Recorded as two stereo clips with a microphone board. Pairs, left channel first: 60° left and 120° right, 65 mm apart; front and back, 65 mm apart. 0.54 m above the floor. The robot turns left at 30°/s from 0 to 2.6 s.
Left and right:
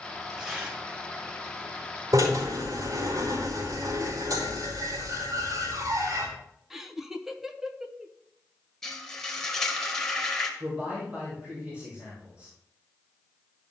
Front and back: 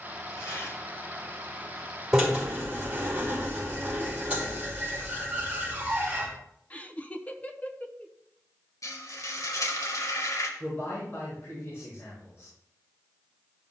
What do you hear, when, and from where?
0.3 s tearing paper: 35° right, 2.5 m; by 0.8 s 50° right, 2.5 m
2.1 s a drill: 95° right, 4 m; by 6.3 s 110° right, 4 m
6.7 s laughter: 40° right, 0.8 m
8.8 s frying: 20° right, 1.3 m
10.6 s a man speaking: 55° right, 4.5 m